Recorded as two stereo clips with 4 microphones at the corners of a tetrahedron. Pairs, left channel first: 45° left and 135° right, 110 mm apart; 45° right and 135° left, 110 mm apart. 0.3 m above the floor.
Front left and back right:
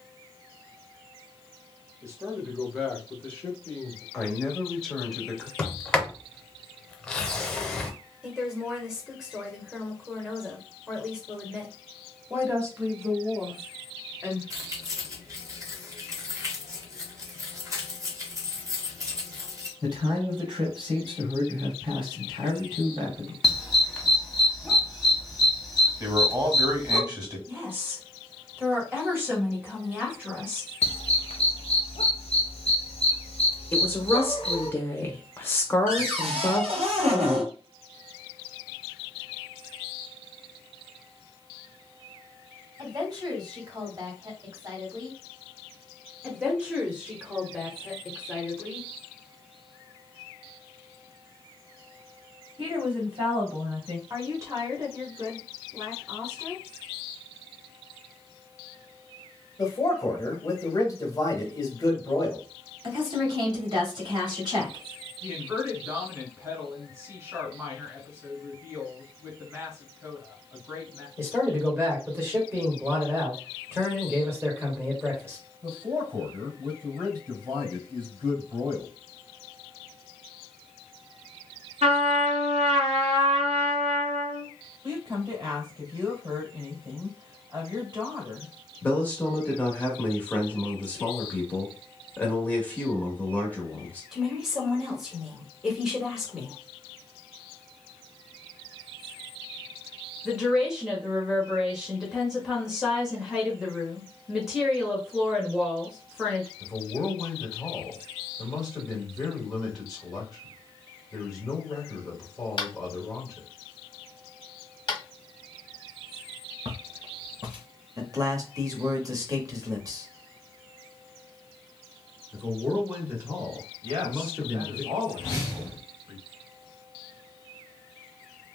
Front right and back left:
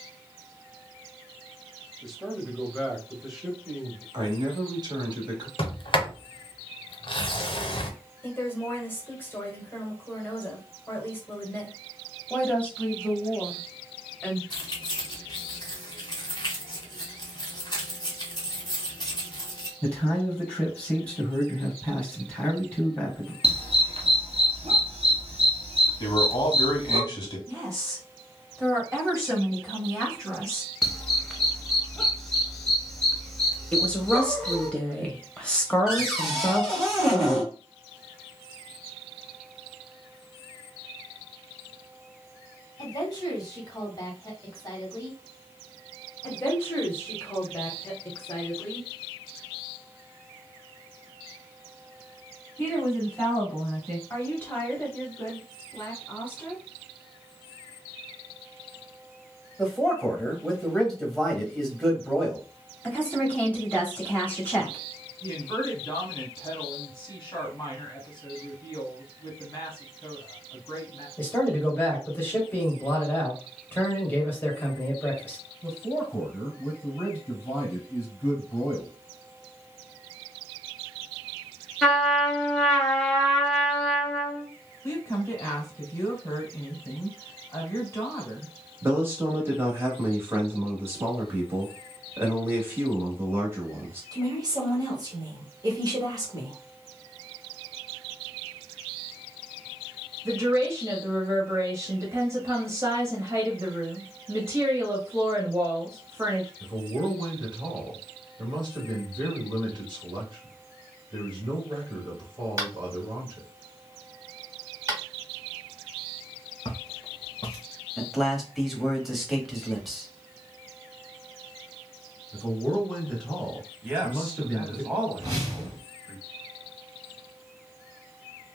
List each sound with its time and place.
2.0 s a man speaking: 130° right, 1.1 m; by 4.0 s 55° left, 1.2 m
4.1 s a man speaking: 130° left, 1.4 m
5.6 s a sliding door: 35° right, 0.7 m
8.2 s a woman speaking: 60° right, 1.2 m
12.3 s a woman speaking: 105° right, 1.1 m
14.5 s keys jangling: 80° right, 1.1 m
19.8 s a man speaking: 120° right, 2.5 m
23.4 s a dog barking: 135° left, 1.3 m
26.0 s a man speaking: 85° right, 1.7 m
27.5 s a woman speaking: 170° left, 1.7 m
30.8 s a dog barking: 40° left, 0.9 m
33.7 s a woman speaking: 15° left, 0.9 m
35.9 s a cupboard door: 135° right, 1.8 m
42.8 s a woman speaking: 90° right, 1.8 m
46.2 s a woman speaking: 70° right, 0.9 m
52.6 s a woman speaking: 110° right, 2 m
54.1 s a woman speaking: 100° right, 1.0 m
59.6 s a man speaking: 40° left, 1.3 m
62.8 s a woman speaking: 115° right, 1.9 m
65.2 s a woman speaking: 80° right, 1.9 m
71.2 s a man speaking: 95° right, 1.7 m
75.6 s a man speaking: 100° right, 2 m
81.8 s a trumpet: 130° right, 1.6 m
84.8 s a woman speaking: 100° right, 2 m
88.8 s a man speaking: 105° left, 1.2 m
94.1 s a woman speaking: 145° left, 1.3 m
100.2 s a woman speaking: 150° left, 1.0 m
106.6 s a man speaking: 140° left, 1.4 m
112.6 s tapping: 80° left, 1.4 m
116.7 s footsteps: 90° right, 1.2 m
118.0 s a man speaking: 135° right, 1.0 m
122.3 s a man speaking: 110° right, 1.2 m
123.8 s a man speaking: 155° right, 1.6 m
125.2 s a whoosh: 100° left, 1.7 m